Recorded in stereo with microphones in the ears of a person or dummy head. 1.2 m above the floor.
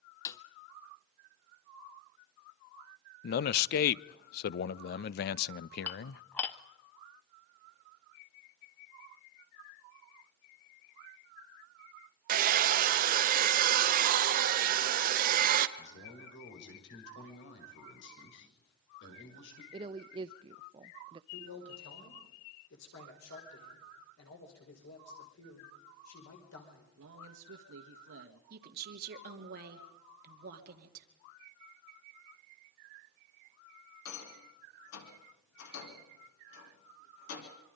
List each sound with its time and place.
0.2 s a snare drum: 20° left (ahead or behind), 0.6 m
3.2 s a man speaking: 60° left (ahead or behind), 0.5 m
5.9 s dishes clattering: 15° left (ahead or behind), 0.8 m
12.3 s a hair dryer: 40° right (ahead or behind), 0.8 m
15.8 s a man speaking: 75° left (ahead or behind), 5 m
19.7 s a woman speaking: 25° right (ahead or behind), 0.5 m
21.3 s a man speaking: 70° left (ahead or behind), 5 m
27.0 s a man speaking: 65° right (ahead or behind), 1.7 m
28.5 s a woman speaking: 50° right (ahead or behind), 2.5 m
34.0 s a rattle: 60° left (ahead or behind), 2 m